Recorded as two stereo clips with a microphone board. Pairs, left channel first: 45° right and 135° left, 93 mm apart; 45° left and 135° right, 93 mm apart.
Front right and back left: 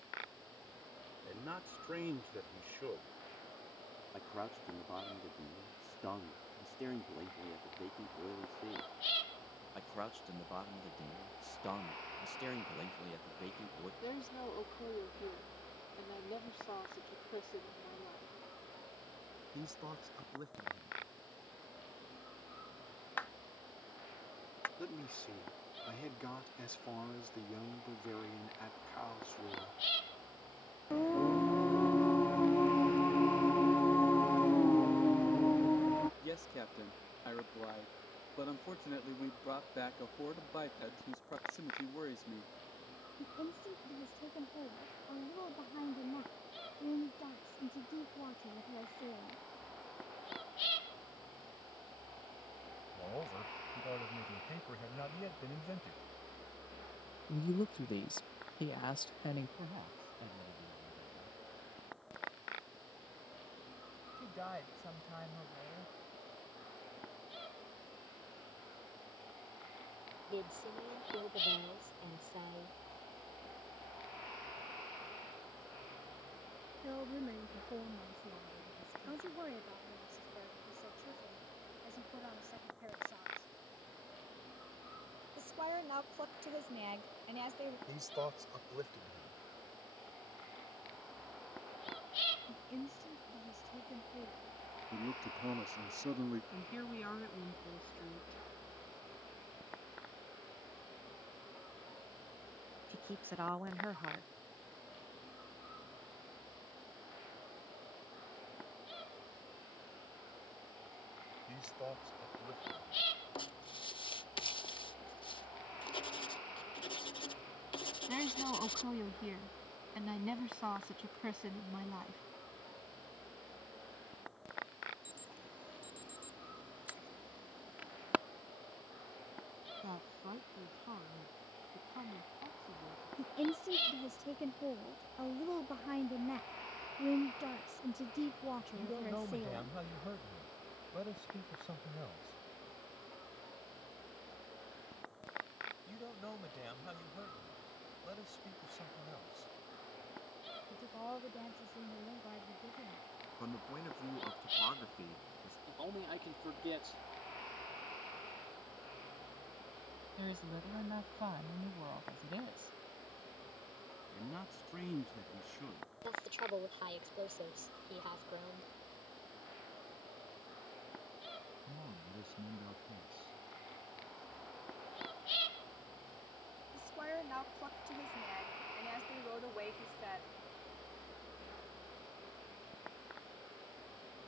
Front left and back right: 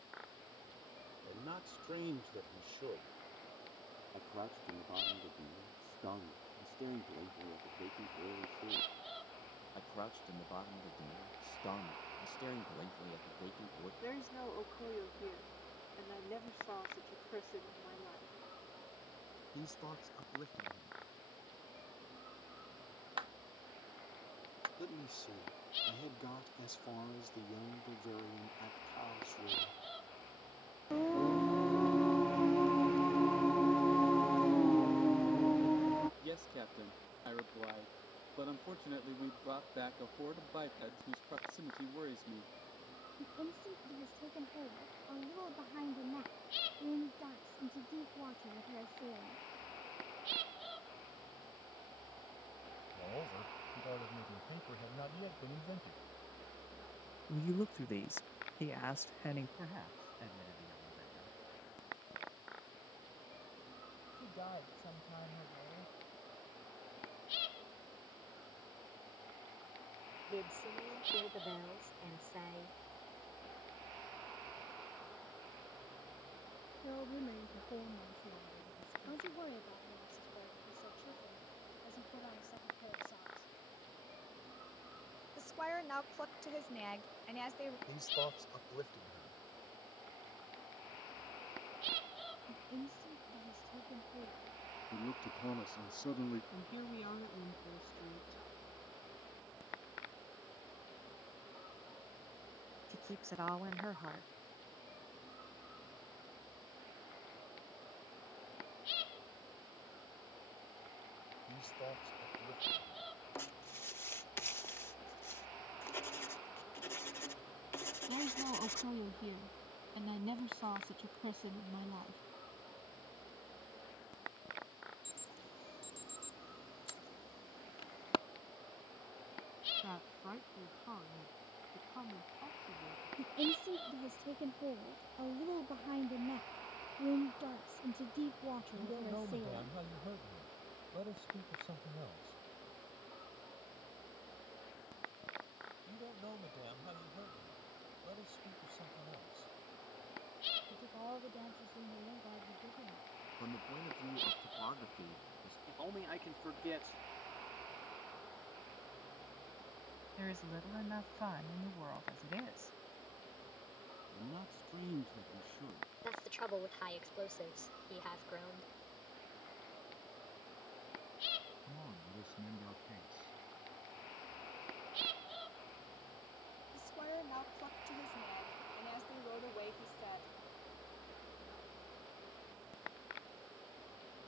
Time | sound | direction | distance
1.2 | a man speaking | 155° right | ?
4.1 | a man speaking | 135° right | ?
9.8 | a man speaking | 40° left | ?
14.0 | a woman speaking | 20° right | ?
19.5 | a man speaking | 90° left | ?
23.2 | a clap | 115° right | ?
24.8 | a man speaking | 30° left | ?
30.9 | singing | 25° right | ?
36.2 | a man speaking | 95° right | ?
43.2 | a woman speaking | 70° right | ?
52.9 | a man speaking | 15° left | ?
57.3 | a woman speaking | 20° right | ?
59.6 | a man speaking | 155° left | ?
64.2 | a woman speaking | 50° left | ?
70.3 | a woman speaking | 160° left | ?
76.8 | a woman speaking | 75° left | ?
79.1 | a woman speaking | 75° left | ?
85.4 | a woman speaking | 130° left | ?
87.9 | a man speaking | 90° left | ?
92.5 | a woman speaking | 135° right | ?
94.9 | a man speaking | 85° left | ?
96.5 | a woman speaking | 30° left | ?
102.9 | a woman speaking | 170° right | ?
111.5 | a man speaking | 55° left | ?
113.3 | writing | 20° right | ?
118.1 | a woman speaking | 145° right | ?
125.0 | an alarm | 65° left | ?
129.8 | a woman speaking | 150° left | ?
133.2 | a woman speaking | 140° right | ?
138.8 | a man speaking | 145° right | ?
145.9 | a man speaking | 135° right | ?
150.7 | a woman speaking | 130° right | ?
153.4 | a man speaking | 20° left | ?
155.7 | a man speaking | 160° left | ?
160.2 | a woman speaking | 160° left | ?
164.1 | a man speaking | 135° right | ?
166.0 | a woman speaking | 125° left | ?
171.7 | a man speaking | 145° left | ?
176.7 | a woman speaking | 60° left | ?